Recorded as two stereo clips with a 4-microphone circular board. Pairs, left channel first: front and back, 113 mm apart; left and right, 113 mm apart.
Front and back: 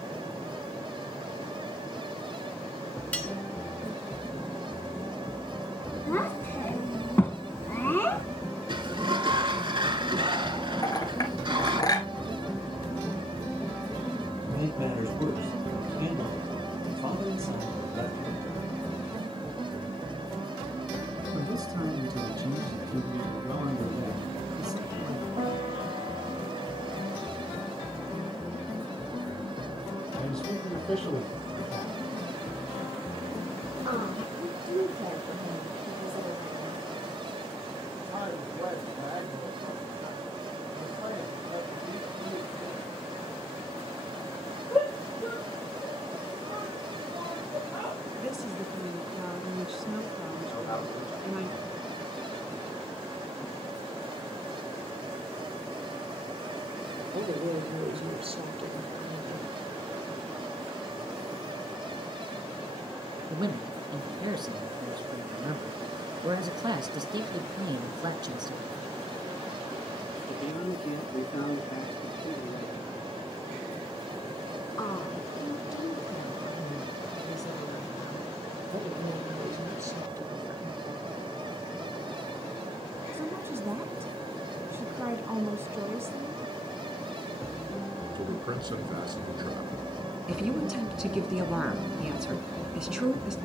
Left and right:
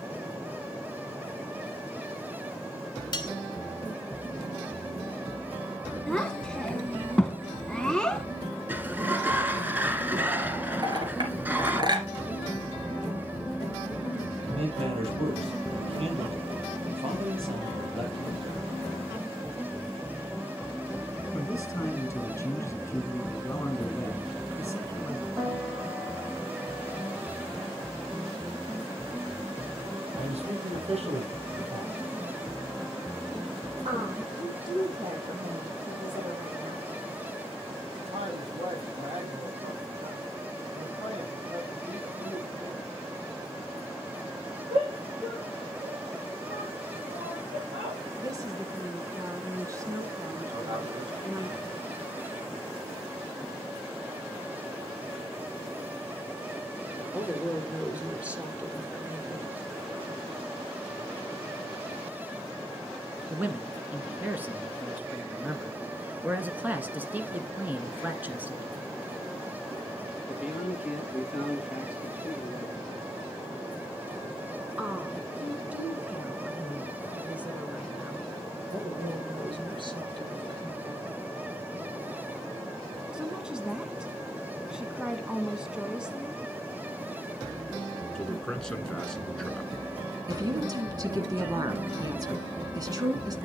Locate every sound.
3.1 s cutlery clinking: 70° left, 1.0 m
6.1 s a child speaking: 20° left, 0.6 m
8.7 s a sliding door: 155° right, 0.8 m
10.8 s a clink: 50° right, 1.6 m
14.4 s a man speaking: 115° right, 5 m
21.3 s a man speaking: 155° left, 2 m
25.4 s a piano: 145° right, 6.5 m
30.2 s a man speaking: 80° right, 6 m
33.9 s a woman speaking: 130° right, 6.5 m
38.0 s a man speaking: 105° right, 7 m
44.7 s a shout: 80° right, 6.5 m
48.2 s a woman speaking: 95° right, 1.4 m
50.5 s a man speaking: 50° right, 5 m
57.1 s a woman speaking: 165° right, 3 m
63.3 s a man speaking: 155° right, 1.4 m
70.3 s a man speaking: 10° right, 3 m
74.8 s a woman speaking: 20° right, 1.6 m
78.7 s a woman speaking: 120° right, 3 m
83.1 s a woman speaking: 160° right, 1.1 m
88.2 s a man speaking: 170° left, 1.6 m
90.3 s a woman speaking: 100° right, 1.8 m